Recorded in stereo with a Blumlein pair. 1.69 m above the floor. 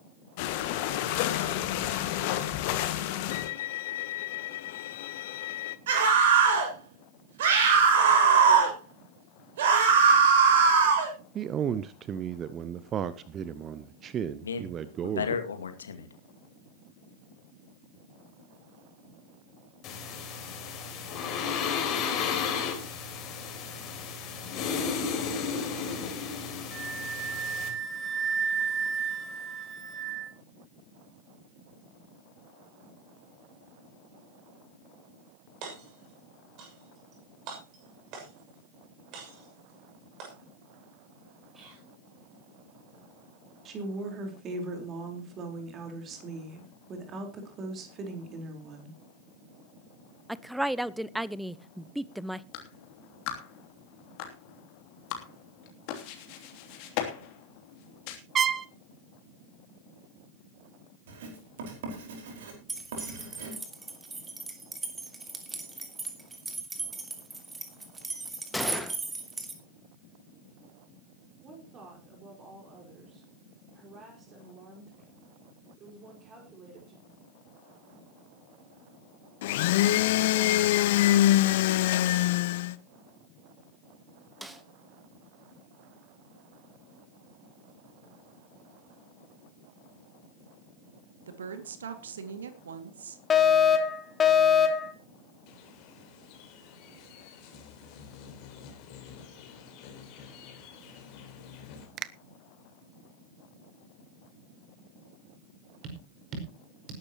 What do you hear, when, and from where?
0.4 s breathing: 45° left, 1.8 m
3.3 s a violin: 55° left, 1.0 m
5.9 s a scream: 60° right, 6.5 m
11.3 s a man speaking: 25° right, 0.8 m
14.4 s a man speaking: 70° left, 2 m
19.8 s breathing: 35° left, 4 m
26.7 s a flute: 25° right, 7 m
35.6 s hammering: 40° right, 6.5 m
41.5 s whispering: 15° right, 9.5 m
43.6 s a woman speaking: 30° right, 4 m
50.3 s a woman speaking: straight ahead, 0.7 m
52.5 s a clap: 45° left, 3 m
58.4 s a trumpet: 25° right, 0.9 m
61.1 s writing: 55° right, 5 m
62.7 s keys jangling: 10° right, 3 m
68.5 s a gunshot: 5° left, 1.8 m
71.4 s a woman speaking: 30° right, 5 m
79.4 s a blender: 55° left, 0.8 m
84.4 s a snare drum: 5° right, 1.4 m
91.3 s a woman speaking: 65° right, 2.5 m
93.3 s a fire alarm: 20° left, 1.9 m
95.5 s a bird: 40° left, 3.5 m
102.0 s a finger snap: 30° right, 0.7 m
105.8 s tapping: 30° right, 5 m